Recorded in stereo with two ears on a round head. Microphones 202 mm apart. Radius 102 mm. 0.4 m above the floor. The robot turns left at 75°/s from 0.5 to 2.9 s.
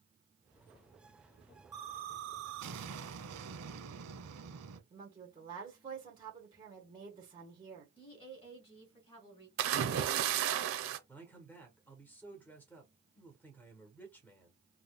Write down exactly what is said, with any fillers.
The monkey with the loudest voice on top of the pyramid made the sun hear. B A A G for cavalry. When I come back, I'll be so dressed up, you will think I am a rich man.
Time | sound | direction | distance
1.7 | an explosion | 15° right | 1.0 m
4.9 | a woman speaking | 20° right (ahead or behind) | 1.3 m
8.0 | a woman speaking | 25° left (ahead or behind) | 2.5 m
9.6 | a splash | 65° right (ahead or behind) | 0.7 m
11.1 | a man speaking | 10° left (ahead or behind) | 1.1 m